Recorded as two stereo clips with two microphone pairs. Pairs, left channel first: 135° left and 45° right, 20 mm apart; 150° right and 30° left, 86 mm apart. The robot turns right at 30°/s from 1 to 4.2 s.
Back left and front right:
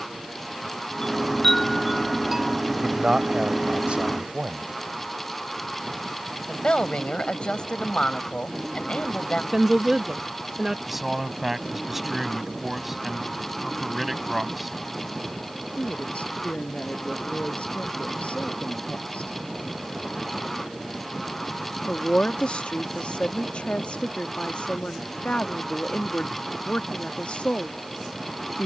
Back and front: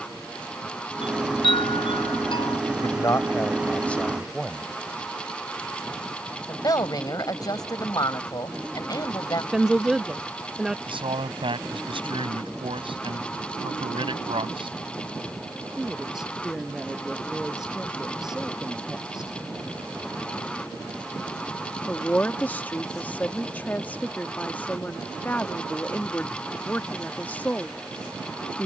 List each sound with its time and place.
1.0 s a chime: 165° right; by 2.6 s 115° right
2.7 s a man speaking: 110° right; by 4.7 s 65° right
6.5 s a woman speaking: 170° left
9.5 s a woman speaking: 35° right
10.9 s a man speaking: 35° left
15.8 s a woman speaking: 115° left
21.9 s a woman speaking: 140° left